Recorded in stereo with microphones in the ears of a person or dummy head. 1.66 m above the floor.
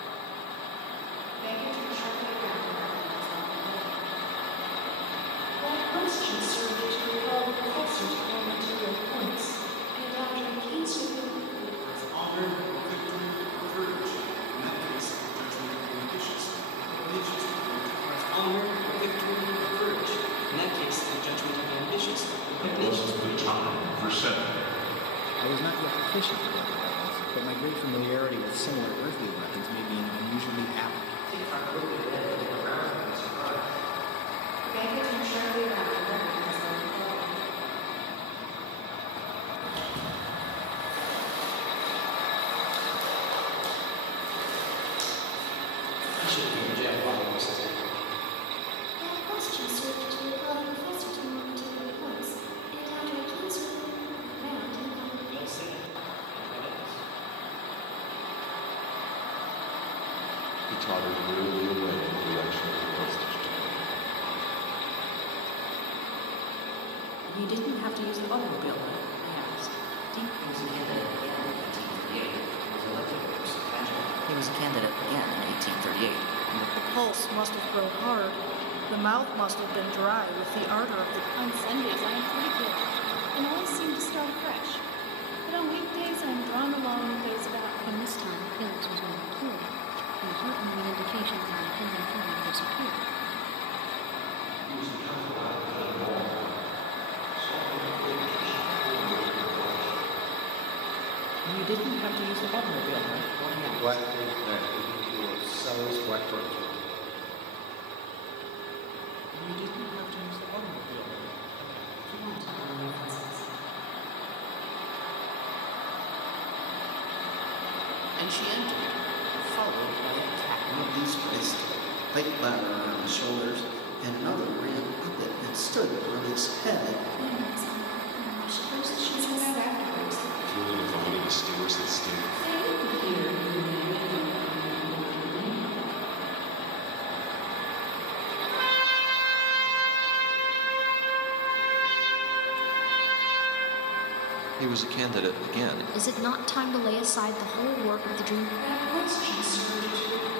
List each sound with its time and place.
1.3 s a woman speaking: 50° right (ahead or behind), 2.5 m
5.6 s a woman speaking: 5° left (ahead or behind), 1.8 m
11.8 s a man speaking: 75° right (ahead or behind), 2.0 m
18.0 s a man speaking: 55° left (ahead or behind), 1.8 m
22.6 s a man speaking: 40° right (ahead or behind), 4.5 m
25.4 s a man speaking: 60° left (ahead or behind), 0.6 m
31.3 s a man speaking: 25° right (ahead or behind), 4 m
34.6 s a woman speaking: 60° right (ahead or behind), 4.5 m
39.6 s footsteps: 35° right (ahead or behind), 2.5 m; by 47.2 s 70° right (ahead or behind), 5 m
46.2 s a man speaking: 20° right (ahead or behind), 3.5 m
49.0 s a woman speaking: 25° right (ahead or behind), 3.5 m
55.3 s a man speaking: 40° right (ahead or behind), 2.5 m
60.7 s a man speaking: 30° left (ahead or behind), 1.1 m
67.3 s a woman speaking: 85° left, 1.1 m
70.4 s a man speaking: 85° right, 3 m
74.3 s a man speaking: 70° right (ahead or behind), 0.6 m
76.8 s a woman speaking: 80° right, 0.5 m
81.4 s a woman speaking: 35° right (ahead or behind), 0.6 m
87.9 s a woman speaking: 50° right (ahead or behind), 0.6 m
94.7 s a man speaking: 55° right (ahead or behind), 3.5 m
101.5 s a woman speaking: 10° right (ahead or behind), 1.0 m
103.4 s a man speaking: 25° right (ahead or behind), 0.9 m
109.3 s a woman speaking: 50° right (ahead or behind), 0.8 m
112.1 s a woman speaking: 55° right (ahead or behind), 2 m
118.2 s a woman speaking: 60° right (ahead or behind), 0.8 m
120.7 s a man speaking: 65° right (ahead or behind), 1.1 m
127.2 s a woman speaking: 80° right, 2 m
128.5 s a woman speaking: 40° right (ahead or behind), 2.5 m
130.4 s a man speaking: 20° right (ahead or behind), 1.4 m
132.3 s a woman speaking: 60° right (ahead or behind), 4.5 m
138.5 s a trumpet: 60° right (ahead or behind), 3 m
144.6 s a man speaking: 70° right (ahead or behind), 0.6 m
145.9 s a woman speaking: 75° left (ahead or behind), 0.7 m
148.6 s a woman speaking: 50° right (ahead or behind), 2 m